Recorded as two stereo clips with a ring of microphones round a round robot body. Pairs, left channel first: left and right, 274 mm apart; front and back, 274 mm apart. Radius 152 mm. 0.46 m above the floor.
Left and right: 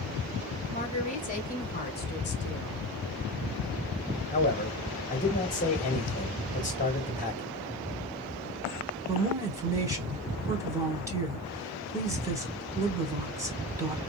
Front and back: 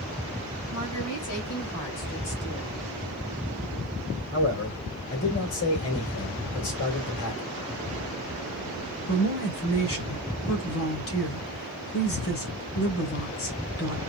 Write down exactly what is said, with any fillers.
Marguerite's aching heart stood still. However, I did not say anything, but started the packing. For more information, or to volunteer, please visit LibriVox dot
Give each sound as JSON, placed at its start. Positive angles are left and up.
{"t": 0.7, "sound": "a woman speaking", "azimuth_deg": 25, "distance_m": 2.0}
{"t": 4.3, "sound": "a man speaking", "azimuth_deg": 30, "distance_m": 2.5}
{"t": 9.1, "sound": "a man speaking", "azimuth_deg": -15, "distance_m": 1.6}